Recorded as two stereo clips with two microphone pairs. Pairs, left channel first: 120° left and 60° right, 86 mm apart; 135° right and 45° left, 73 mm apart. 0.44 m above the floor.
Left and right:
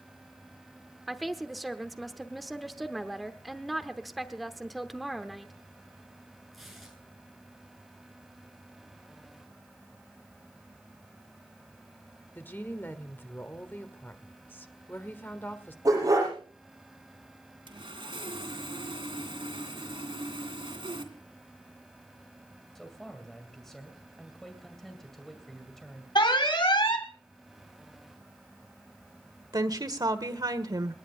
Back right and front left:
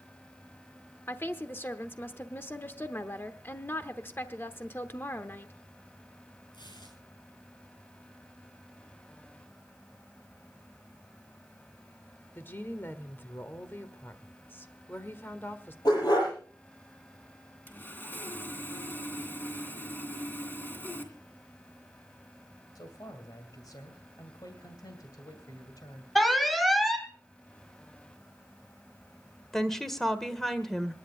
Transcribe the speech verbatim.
I fancy the servants must have misunderstood my letter and not have expected us until tomorrow night. The genie led him through all the apartments, where he found officers. So far as I am concerned, I'm quite contented to wait for your return. Then she saw behind him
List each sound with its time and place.
1.1 s a woman speaking: 150° right, 0.9 m
6.5 s tearing paper: 150° right, 7 m
12.3 s a woman speaking: 175° left, 1.4 m
15.8 s a dog barking: 105° right, 6 m
17.7 s sawing: 70° right, 2.5 m
22.8 s a man speaking: 155° right, 2.5 m
26.1 s an alarm: 135° left, 1.6 m
29.5 s a woman speaking: 50° right, 1.3 m